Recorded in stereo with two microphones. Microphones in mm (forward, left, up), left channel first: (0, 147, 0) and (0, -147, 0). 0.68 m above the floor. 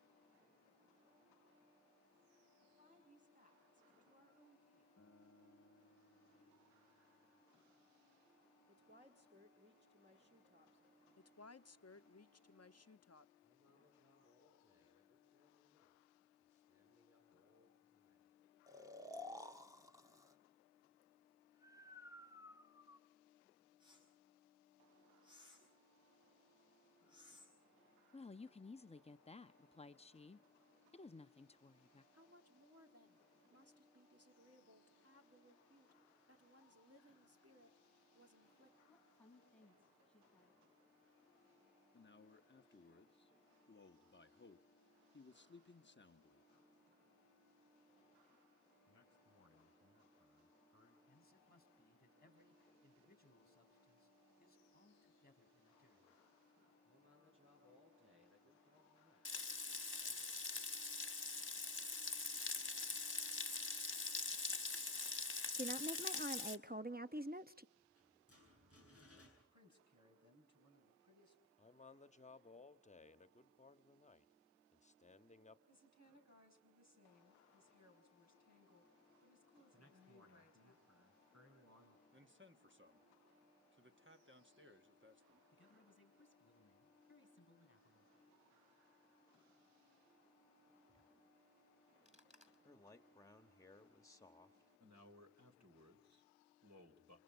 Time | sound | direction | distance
2.6 | a woman speaking | 25° right (ahead or behind) | 4.5 m
5.0 | a guitar | 50° left (ahead or behind) | 1.5 m
8.7 | a woman speaking | 40° right (ahead or behind) | 1.5 m
11.2 | a woman speaking | 55° left (ahead or behind) | 0.8 m
13.4 | a man speaking | 55° right (ahead or behind) | 9.5 m
18.7 | snoring | 10° right (ahead or behind) | 1.5 m
23.8 | a whoosh | 15° right (ahead or behind) | 8.5 m
28.1 | a woman speaking | 20° left (ahead or behind) | 0.7 m
32.1 | a woman speaking | 55° right (ahead or behind) | 2 m
38.9 | a woman speaking | 5° left (ahead or behind) | 5 m
41.9 | a man speaking | 40° left (ahead or behind) | 1.0 m
48.9 | a man speaking | 40° left (ahead or behind) | 5 m
51.1 | a man speaking | 30° left (ahead or behind) | 4.5 m
56.8 | a man speaking | 45° right (ahead or behind) | 9.5 m
59.2 | frying | 45° left (ahead or behind) | 1.3 m
65.6 | a woman speaking | 30° right (ahead or behind) | 0.5 m
67.8 | a rattle | 50° right (ahead or behind) | 9.5 m
69.4 | a man speaking | 75° right (ahead or behind) | 5 m
71.6 | a man speaking | 25° left (ahead or behind) | 1.0 m
75.7 | a woman speaking | 65° right (ahead or behind) | 4.5 m
79.7 | a man speaking | 60° right (ahead or behind) | 6 m
82.1 | a man speaking | 40° right (ahead or behind) | 1.1 m
85.5 | a man speaking | 40° left (ahead or behind) | 5 m
90.9 | ticking | 20° right (ahead or behind) | 2.5 m
92.7 | a man speaking | 10° left (ahead or behind) | 1.2 m
94.8 | a man speaking | 65° right (ahead or behind) | 3 m